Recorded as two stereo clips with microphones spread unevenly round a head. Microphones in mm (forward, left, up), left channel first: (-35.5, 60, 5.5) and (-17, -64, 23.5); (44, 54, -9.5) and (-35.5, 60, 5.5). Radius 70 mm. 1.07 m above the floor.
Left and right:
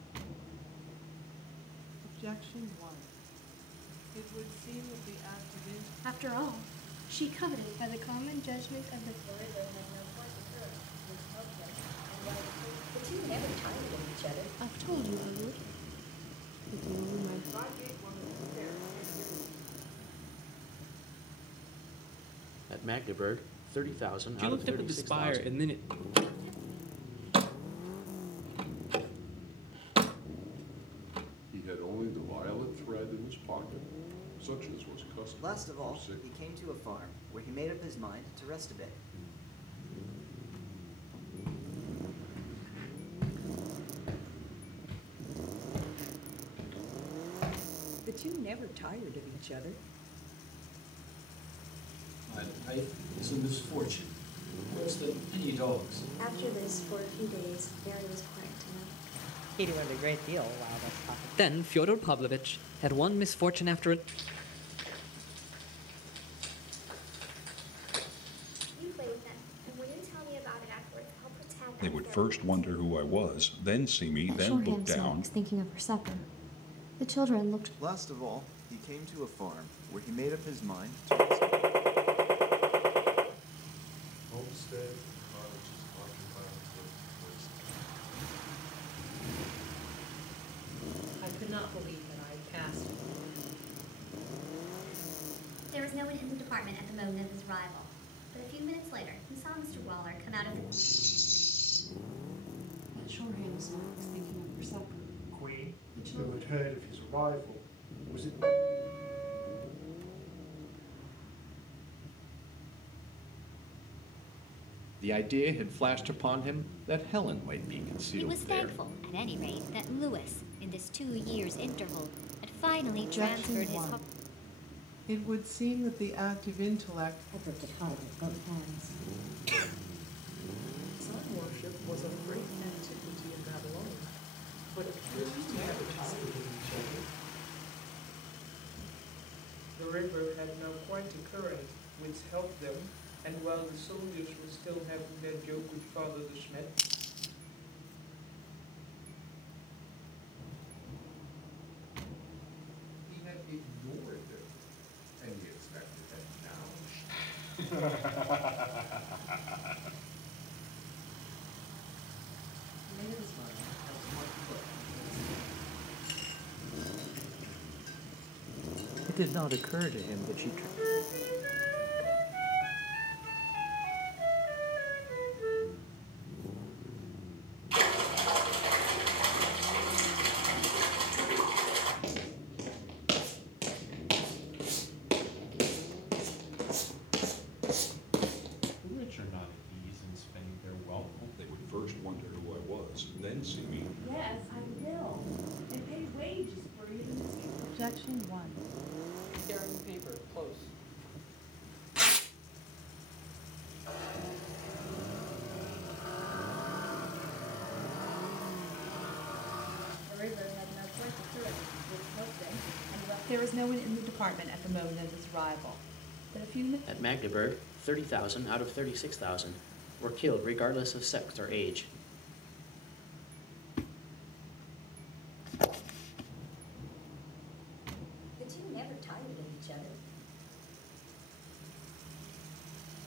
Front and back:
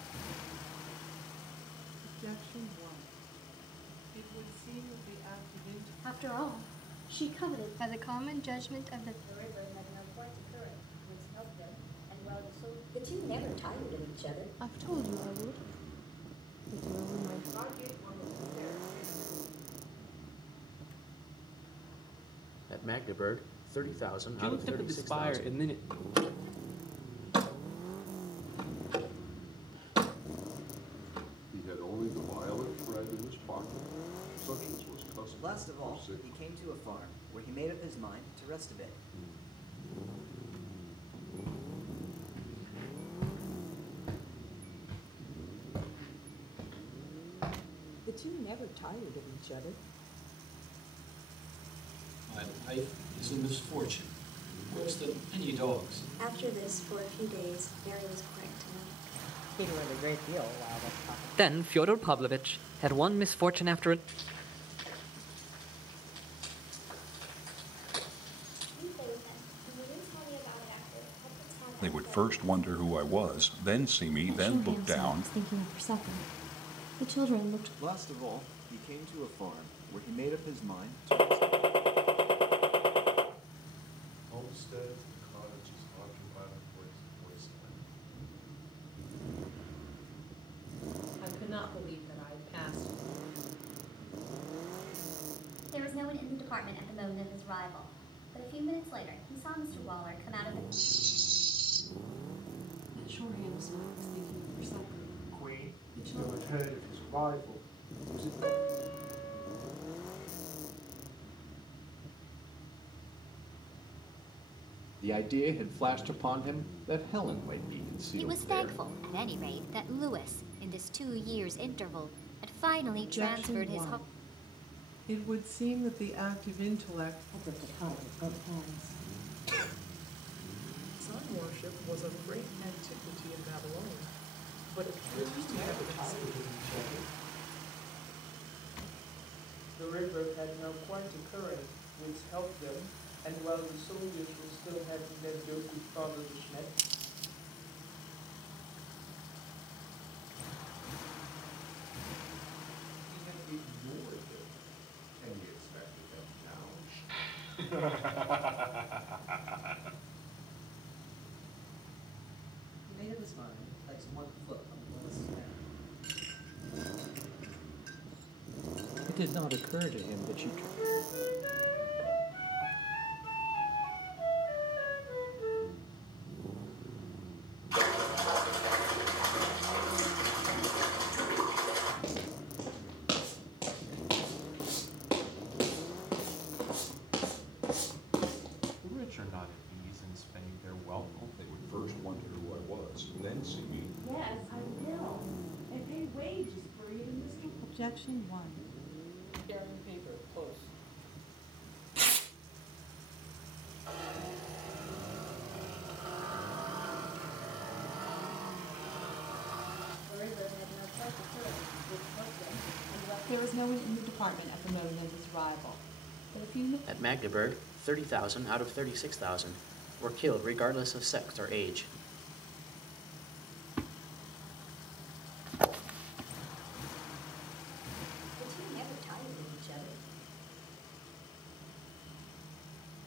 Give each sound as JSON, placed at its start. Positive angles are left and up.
{"t": 2.0, "sound": "a woman speaking", "azimuth_deg": -120, "distance_m": 2.0}
{"t": 6.0, "sound": "a woman speaking", "azimuth_deg": -85, "distance_m": 2.5}
{"t": 7.8, "sound": "a woman speaking", "azimuth_deg": 90, "distance_m": 0.9}
{"t": 9.2, "sound": "a woman speaking", "azimuth_deg": -135, "distance_m": 4.5}
{"t": 12.9, "sound": "a woman speaking", "azimuth_deg": -80, "distance_m": 4.0}
{"t": 14.6, "sound": "a woman speaking", "azimuth_deg": -100, "distance_m": 0.8}
{"t": 17.5, "sound": "a woman speaking", "azimuth_deg": -155, "distance_m": 4.0}
{"t": 22.7, "sound": "a man speaking", "azimuth_deg": -25, "distance_m": 0.8}
{"t": 24.4, "sound": "a man speaking", "azimuth_deg": -70, "distance_m": 0.9}
{"t": 25.9, "sound": "a door slam", "azimuth_deg": -125, "distance_m": 1.1}
{"t": 31.5, "sound": "a man speaking", "azimuth_deg": -100, "distance_m": 2.5}
{"t": 35.4, "sound": "a man speaking", "azimuth_deg": -145, "distance_m": 2.5}
{"t": 41.5, "sound": "footsteps", "azimuth_deg": -155, "distance_m": 4.0}
{"t": 48.1, "sound": "a woman speaking", "azimuth_deg": -50, "distance_m": 1.2}
{"t": 52.3, "sound": "a man speaking", "azimuth_deg": 165, "distance_m": 5.5}
{"t": 56.2, "sound": "a woman speaking", "azimuth_deg": 160, "distance_m": 3.5}
{"t": 59.6, "sound": "a man speaking", "azimuth_deg": -120, "distance_m": 0.9}
{"t": 61.4, "sound": "a man speaking", "azimuth_deg": 100, "distance_m": 0.5}
{"t": 64.1, "sound": "frying", "azimuth_deg": -130, "distance_m": 7.5}
{"t": 68.8, "sound": "a woman speaking", "azimuth_deg": -50, "distance_m": 3.5}
{"t": 71.8, "sound": "a man speaking", "azimuth_deg": 110, "distance_m": 0.9}
{"t": 74.3, "sound": "a woman speaking", "azimuth_deg": -150, "distance_m": 1.6}
{"t": 77.8, "sound": "a man speaking", "azimuth_deg": -150, "distance_m": 1.4}
{"t": 81.1, "sound": "a gunshot", "azimuth_deg": -10, "distance_m": 0.6}
{"t": 84.3, "sound": "a man speaking", "azimuth_deg": -165, "distance_m": 4.5}
{"t": 91.2, "sound": "a woman speaking", "azimuth_deg": -95, "distance_m": 4.5}
{"t": 95.7, "sound": "a woman speaking", "azimuth_deg": -90, "distance_m": 5.0}
{"t": 100.7, "sound": "a rattle", "azimuth_deg": 175, "distance_m": 1.3}
{"t": 103.0, "sound": "a woman speaking", "azimuth_deg": -145, "distance_m": 10.0}
{"t": 105.2, "sound": "a man speaking", "azimuth_deg": -125, "distance_m": 7.5}
{"t": 108.4, "sound": "a piano", "azimuth_deg": -160, "distance_m": 8.5}
{"t": 115.0, "sound": "a man speaking", "azimuth_deg": -120, "distance_m": 1.3}
{"t": 118.2, "sound": "a woman speaking", "azimuth_deg": 130, "distance_m": 0.9}
{"t": 123.0, "sound": "a woman speaking", "azimuth_deg": -145, "distance_m": 2.5}
{"t": 127.3, "sound": "a woman speaking", "azimuth_deg": -125, "distance_m": 1.8}
{"t": 129.5, "sound": "a cough", "azimuth_deg": -115, "distance_m": 2.5}
{"t": 131.0, "sound": "a woman speaking", "azimuth_deg": 160, "distance_m": 3.5}
{"t": 135.1, "sound": "a woman speaking", "azimuth_deg": 150, "distance_m": 5.0}
{"t": 139.8, "sound": "a woman speaking", "azimuth_deg": -85, "distance_m": 4.0}
{"t": 146.8, "sound": "a crack", "azimuth_deg": 180, "distance_m": 1.1}
{"t": 153.1, "sound": "a man speaking", "azimuth_deg": -155, "distance_m": 6.5}
{"t": 157.1, "sound": "laughter", "azimuth_deg": 160, "distance_m": 2.5}
{"t": 162.9, "sound": "a man speaking", "azimuth_deg": -125, "distance_m": 8.5}
{"t": 166.0, "sound": "a clink", "azimuth_deg": 160, "distance_m": 5.0}
{"t": 169.1, "sound": "a man speaking", "azimuth_deg": -155, "distance_m": 1.1}
{"t": 170.8, "sound": "a flute", "azimuth_deg": -65, "distance_m": 3.0}
{"t": 177.7, "sound": "a splash", "azimuth_deg": -120, "distance_m": 3.0}
{"t": 182.0, "sound": "footsteps", "azimuth_deg": -115, "distance_m": 7.0}
{"t": 188.8, "sound": "a man speaking", "azimuth_deg": 130, "distance_m": 2.0}
{"t": 191.4, "sound": "a man speaking", "azimuth_deg": -120, "distance_m": 3.0}
{"t": 193.9, "sound": "a woman speaking", "azimuth_deg": -125, "distance_m": 6.5}
{"t": 197.6, "sound": "a woman speaking", "azimuth_deg": -20, "distance_m": 1.1}
{"t": 199.5, "sound": "tearing paper", "azimuth_deg": -165, "distance_m": 1.8}
{"t": 203.9, "sound": "a zipper", "azimuth_deg": 165, "distance_m": 5.5}
{"t": 210.1, "sound": "a woman speaking", "azimuth_deg": -75, "distance_m": 2.0}
{"t": 213.3, "sound": "a woman speaking", "azimuth_deg": -40, "distance_m": 2.0}
{"t": 216.9, "sound": "a man speaking", "azimuth_deg": 140, "distance_m": 1.5}
{"t": 223.8, "sound": "a thud", "azimuth_deg": 115, "distance_m": 0.6}
{"t": 228.4, "sound": "a woman speaking", "azimuth_deg": 160, "distance_m": 5.0}